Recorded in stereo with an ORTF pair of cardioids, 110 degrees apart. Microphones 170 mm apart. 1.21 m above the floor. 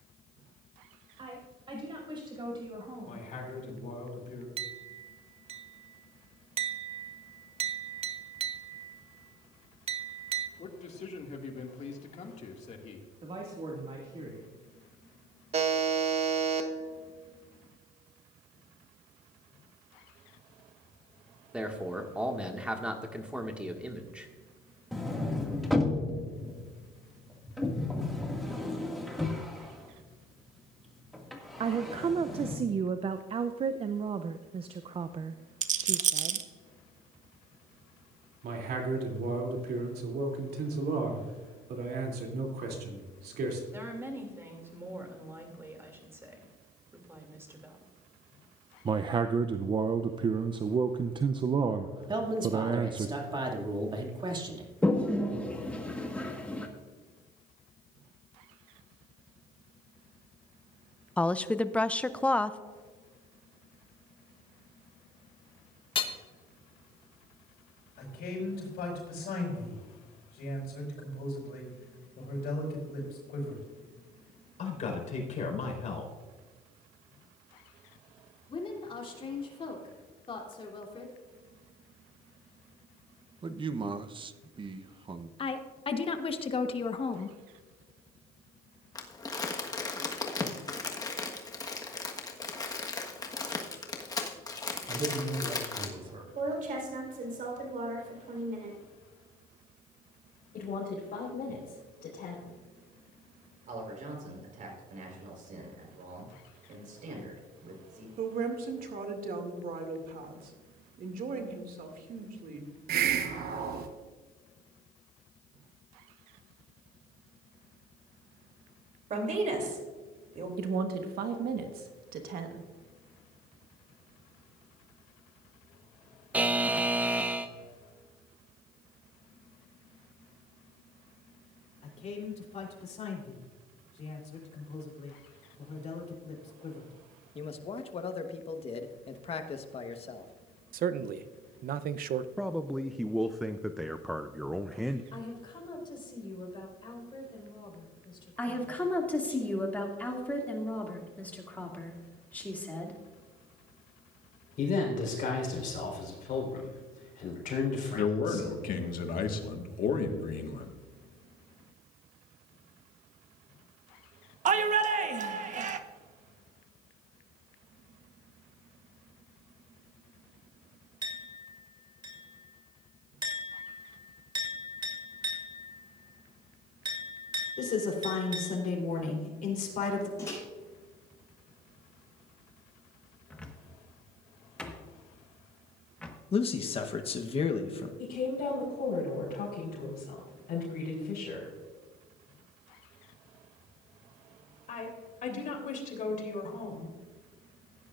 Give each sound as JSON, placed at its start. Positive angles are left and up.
{"t": 1.2, "sound": "a woman speaking", "azimuth_deg": -30, "distance_m": 5.0}
{"t": 3.0, "sound": "a man speaking", "azimuth_deg": 50, "distance_m": 5.0}
{"t": 4.6, "sound": "a clink", "azimuth_deg": -35, "distance_m": 0.7}
{"t": 10.6, "sound": "a man speaking", "azimuth_deg": 45, "distance_m": 2.0}
{"t": 13.2, "sound": "a man speaking", "azimuth_deg": -35, "distance_m": 2.0}
{"t": 15.5, "sound": "a buzzer", "azimuth_deg": -40, "distance_m": 1.1}
{"t": 21.5, "sound": "a man speaking", "azimuth_deg": -5, "distance_m": 1.8}
{"t": 24.9, "sound": "a sliding door", "azimuth_deg": 0, "distance_m": 2.0}
{"t": 31.6, "sound": "a woman speaking", "azimuth_deg": -35, "distance_m": 0.6}
{"t": 35.6, "sound": "a rattle", "azimuth_deg": -45, "distance_m": 0.7}
{"t": 38.4, "sound": "a man speaking", "azimuth_deg": -65, "distance_m": 3.0}
{"t": 43.7, "sound": "a woman speaking", "azimuth_deg": -15, "distance_m": 2.5}
{"t": 48.9, "sound": "a man speaking", "azimuth_deg": -30, "distance_m": 0.6}
{"t": 52.1, "sound": "a man speaking", "azimuth_deg": -25, "distance_m": 2.5}
{"t": 54.8, "sound": "a toilet flushing", "azimuth_deg": 10, "distance_m": 1.5}
{"t": 61.2, "sound": "a woman speaking", "azimuth_deg": 10, "distance_m": 0.5}
{"t": 66.0, "sound": "hammering", "azimuth_deg": 30, "distance_m": 1.0}
{"t": 68.0, "sound": "a man speaking", "azimuth_deg": 70, "distance_m": 5.0}
{"t": 74.6, "sound": "a man speaking", "azimuth_deg": 45, "distance_m": 4.5}
{"t": 78.5, "sound": "a woman speaking", "azimuth_deg": 35, "distance_m": 3.0}
{"t": 83.4, "sound": "a man speaking", "azimuth_deg": -30, "distance_m": 0.9}
{"t": 85.4, "sound": "a woman speaking", "azimuth_deg": 35, "distance_m": 1.2}
{"t": 89.0, "sound": "crumpling", "azimuth_deg": 20, "distance_m": 1.4}
{"t": 94.9, "sound": "a man speaking", "azimuth_deg": -30, "distance_m": 3.5}
{"t": 96.3, "sound": "a woman speaking", "azimuth_deg": -50, "distance_m": 4.5}
{"t": 100.5, "sound": "a woman speaking", "azimuth_deg": 55, "distance_m": 4.5}
{"t": 103.7, "sound": "a man speaking", "azimuth_deg": -50, "distance_m": 4.5}
{"t": 108.2, "sound": "a woman speaking", "azimuth_deg": -60, "distance_m": 2.5}
{"t": 112.9, "sound": "a hiss", "azimuth_deg": -65, "distance_m": 1.2}
{"t": 119.1, "sound": "a woman speaking", "azimuth_deg": -45, "distance_m": 3.0}
{"t": 120.6, "sound": "a woman speaking", "azimuth_deg": -65, "distance_m": 1.3}
{"t": 126.3, "sound": "a buzzer", "azimuth_deg": -10, "distance_m": 0.7}
{"t": 131.8, "sound": "a man speaking", "azimuth_deg": 40, "distance_m": 3.5}
{"t": 137.3, "sound": "a man speaking", "azimuth_deg": 35, "distance_m": 1.2}
{"t": 140.7, "sound": "a man speaking", "azimuth_deg": -60, "distance_m": 0.7}
{"t": 142.4, "sound": "a man speaking", "azimuth_deg": 0, "distance_m": 0.5}
{"t": 145.1, "sound": "a woman speaking", "azimuth_deg": 30, "distance_m": 4.5}
{"t": 148.4, "sound": "a woman speaking", "azimuth_deg": 10, "distance_m": 2.5}
{"t": 154.6, "sound": "a man speaking", "azimuth_deg": 55, "distance_m": 4.0}
{"t": 157.9, "sound": "a man speaking", "azimuth_deg": 60, "distance_m": 1.6}
{"t": 164.4, "sound": "a shout", "azimuth_deg": -50, "distance_m": 1.2}
{"t": 171.0, "sound": "a clink", "azimuth_deg": -25, "distance_m": 3.0}
{"t": 177.6, "sound": "a woman speaking", "azimuth_deg": 55, "distance_m": 4.0}
{"t": 180.2, "sound": "a microwave", "azimuth_deg": 15, "distance_m": 5.0}
{"t": 183.3, "sound": "a cupboard door", "azimuth_deg": 5, "distance_m": 1.4}
{"t": 186.3, "sound": "a man speaking", "azimuth_deg": 35, "distance_m": 1.0}
{"t": 188.0, "sound": "a woman speaking", "azimuth_deg": 60, "distance_m": 4.5}
{"t": 194.7, "sound": "a woman speaking", "azimuth_deg": 50, "distance_m": 3.0}